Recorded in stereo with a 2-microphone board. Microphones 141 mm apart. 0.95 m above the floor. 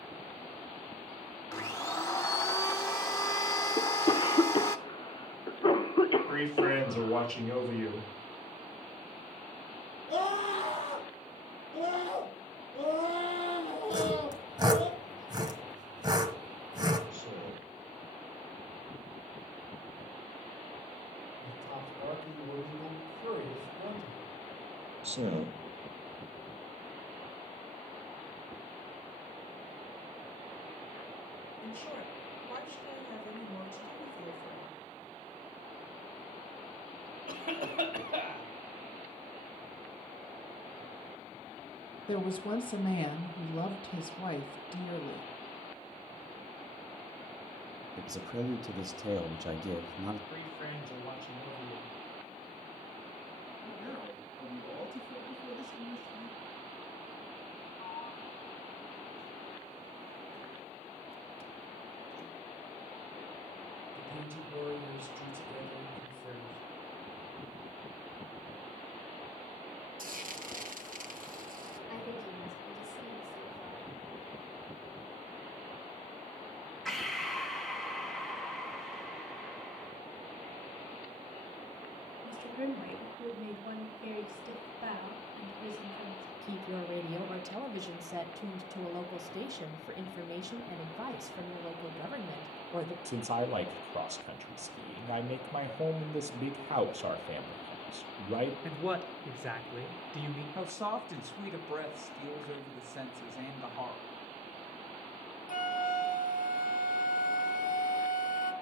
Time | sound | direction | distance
1.5 | a blender | 20° left (ahead or behind) | 0.8 m
3.8 | a cough | 35° left (ahead or behind) | 1.0 m
6.3 | a man speaking | 5° left (ahead or behind) | 5 m
10.1 | a scream | 50° left (ahead or behind) | 3.5 m
13.9 | sawing | 30° right (ahead or behind) | 1.4 m
17.1 | a man speaking | 65° right (ahead or behind) | 3.5 m
21.4 | a man speaking | 60° right (ahead or behind) | 3.5 m
25.0 | a man speaking | 50° right (ahead or behind) | 0.8 m
31.6 | a woman speaking | 15° left (ahead or behind) | 4.5 m
37.3 | a cough | 75° right (ahead or behind) | 2 m
42.1 | a woman speaking | 40° left (ahead or behind) | 0.9 m
48.0 | a man speaking | 25° right (ahead or behind) | 0.9 m
50.3 | a man speaking | 30° left (ahead or behind) | 3 m
53.6 | a man speaking | 5° right (ahead or behind) | 8.5 m
57.8 | a sliding door | 45° left (ahead or behind) | 1.1 m
64.0 | a woman speaking | 15° right (ahead or behind) | 3.5 m
70.0 | frying | 75° right (ahead or behind) | 0.9 m
71.9 | a woman speaking | centre (ahead or behind) | 8.5 m
76.8 | breathing | centre (ahead or behind) | 1.4 m
82.2 | a woman speaking | 75° right (ahead or behind) | 2 m
86.4 | a woman speaking | 25° right (ahead or behind) | 1.2 m
93.0 | a man speaking | 50° right (ahead or behind) | 1.0 m
98.6 | a man speaking | 10° right (ahead or behind) | 1.2 m
100.5 | a woman speaking | 20° right (ahead or behind) | 1.5 m
105.5 | a flute | 70° left (ahead or behind) | 1.0 m